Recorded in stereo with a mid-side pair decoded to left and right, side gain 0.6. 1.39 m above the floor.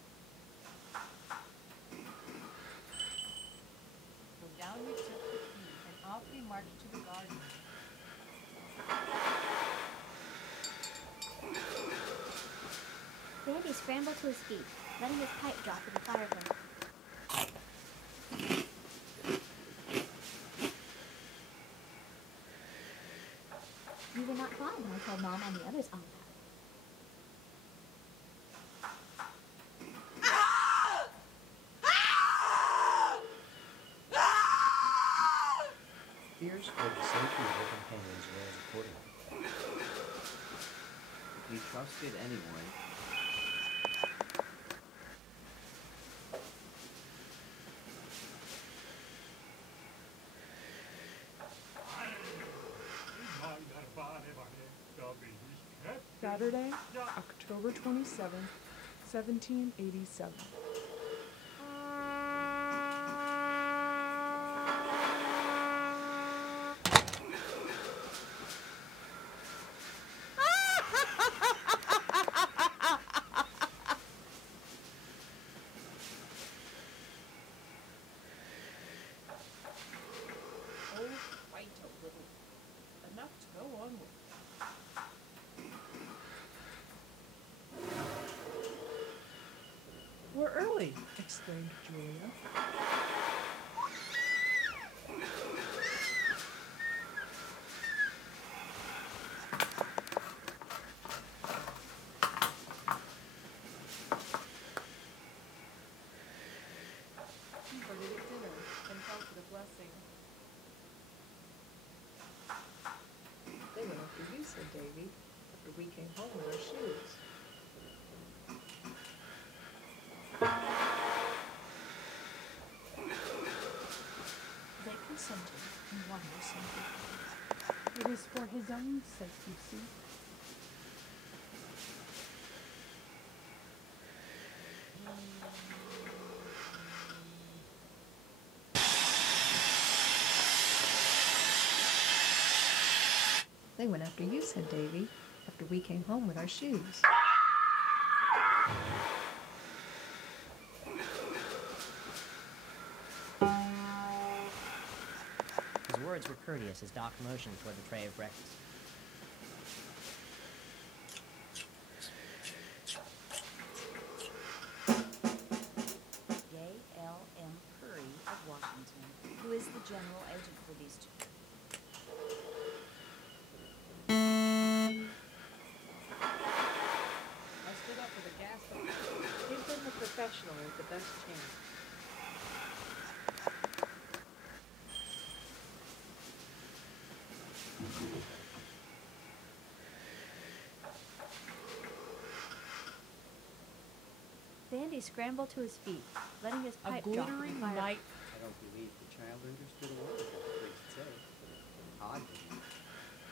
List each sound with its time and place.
2.9 s a bell: 55° right, 1.7 m
4.4 s a woman speaking: 5° left, 1.8 m
10.6 s a bell: 5° right, 1.1 m
13.5 s a woman speaking: 70° right, 0.8 m
17.3 s chewing: 30° right, 0.7 m
24.1 s a woman speaking: 35° left, 1.2 m
30.2 s a scream: 45° left, 0.6 m
36.4 s a man speaking: 60° right, 0.9 m
41.4 s a man speaking: 30° left, 1.2 m
43.1 s a ringtone: 35° right, 0.9 m
46.3 s a whoosh: 10° right, 0.6 m
51.8 s singing: 40° right, 1.3 m
56.2 s a woman speaking: 60° left, 0.6 m
61.6 s a trumpet: 20° left, 0.6 m
66.8 s a door slam: 20° right, 0.6 m
70.4 s laughter: 35° left, 0.5 m
80.9 s a woman speaking: 50° right, 1.9 m
87.7 s a whoosh: 25° right, 1.4 m
90.3 s a woman speaking: 65° right, 0.6 m
93.8 s a baby crying: 15° left, 1.4 m
99.5 s scissors: 65° left, 0.8 m
104.8 s a clap: 20° right, 0.6 m
107.7 s a woman speaking: 50° right, 1.5 m
113.8 s a woman speaking: 20° left, 1.8 m
120.4 s a piano: 35° right, 1.6 m
124.8 s a woman speaking: 25° left, 1.4 m
128.0 s a woman speaking: straight ahead, 0.7 m
134.9 s a phone buzzing: 60° right, 1.9 m
138.8 s sawing: 65° right, 0.8 m
143.8 s a woman speaking: 50° left, 0.8 m
147.0 s a scream: 30° right, 1.5 m
153.4 s a piano: 60° right, 0.8 m
155.9 s a man speaking: 30° right, 0.6 m
161.1 s chewing: 5° left, 1.4 m
164.9 s a snare drum: 50° right, 1.1 m
166.5 s a woman speaking: 45° right, 0.7 m
171.2 s a camera shutter: 30° right, 0.7 m
174.1 s an alarm: 30° left, 1.9 m
177.6 s a man speaking: 70° left, 0.7 m
179.5 s a woman speaking: 25° left, 1.8 m
184.9 s a bell: 25° right, 0.8 m
187.8 s a drawer: 30° left, 2 m
194.7 s a woman speaking: 35° right, 0.7 m
196.8 s a woman speaking: 30° right, 0.7 m
198.3 s a man speaking: 60° left, 1.2 m